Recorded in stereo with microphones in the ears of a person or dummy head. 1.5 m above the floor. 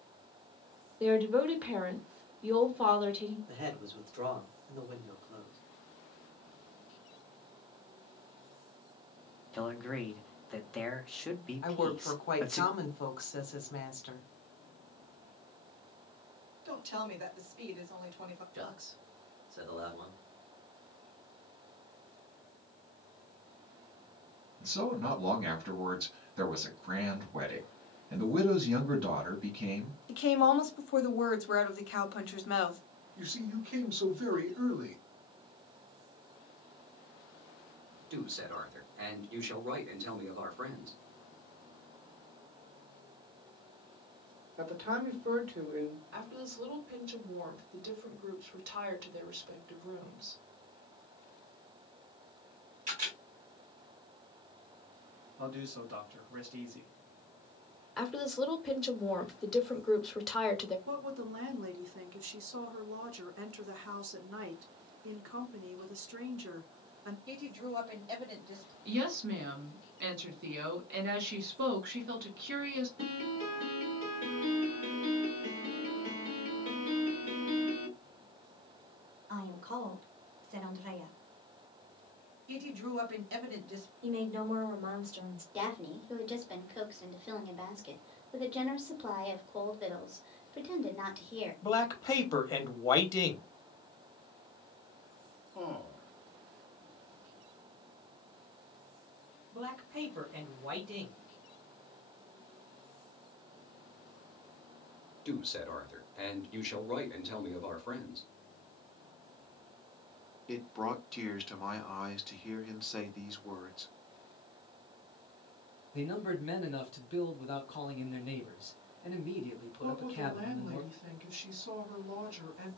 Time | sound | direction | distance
1.0 | a woman speaking | 10° right (ahead or behind) | 0.9 m
3.5 | a man speaking | 45° right (ahead or behind) | 1.0 m
9.5 | a man speaking | centre (ahead or behind) | 0.5 m
11.6 | a woman speaking | 50° left (ahead or behind) | 0.9 m
16.6 | a woman speaking | 70° right (ahead or behind) | 1.6 m
18.5 | a man speaking | 65° right (ahead or behind) | 0.8 m
24.6 | a man speaking | 45° right (ahead or behind) | 1.7 m
30.1 | a woman speaking | 65° left (ahead or behind) | 0.7 m
33.2 | a man speaking | 55° right (ahead or behind) | 1.1 m
38.1 | a man speaking | 75° right (ahead or behind) | 1.3 m
44.6 | a man speaking | 55° right (ahead or behind) | 1.4 m
46.1 | a woman speaking | 70° right (ahead or behind) | 1.5 m
52.9 | a camera shutter | 50° right (ahead or behind) | 1.5 m
55.4 | a man speaking | 65° right (ahead or behind) | 1.0 m
58.0 | a woman speaking | centre (ahead or behind) | 0.9 m
60.9 | a woman speaking | 80° right | 0.9 m
67.3 | a woman speaking | 30° right (ahead or behind) | 1.1 m
68.8 | a woman speaking | 65° right (ahead or behind) | 0.8 m
73.0 | a piano | 35° right (ahead or behind) | 1.4 m
79.3 | a woman speaking | 55° right (ahead or behind) | 1.2 m
82.5 | a woman speaking | 70° right (ahead or behind) | 1.2 m
84.0 | a woman speaking | 50° right (ahead or behind) | 1.3 m
85.5 | a woman speaking | 5° right (ahead or behind) | 0.9 m
91.6 | a man speaking | 25° left (ahead or behind) | 0.8 m
95.5 | a man speaking | 5° right (ahead or behind) | 0.6 m
99.5 | a man speaking | 50° right (ahead or behind) | 0.9 m
105.2 | a man speaking | 5° left (ahead or behind) | 0.8 m
110.5 | a man speaking | centre (ahead or behind) | 0.6 m
115.9 | a man speaking | 35° left (ahead or behind) | 1.0 m
119.8 | a woman speaking | 80° right | 1.5 m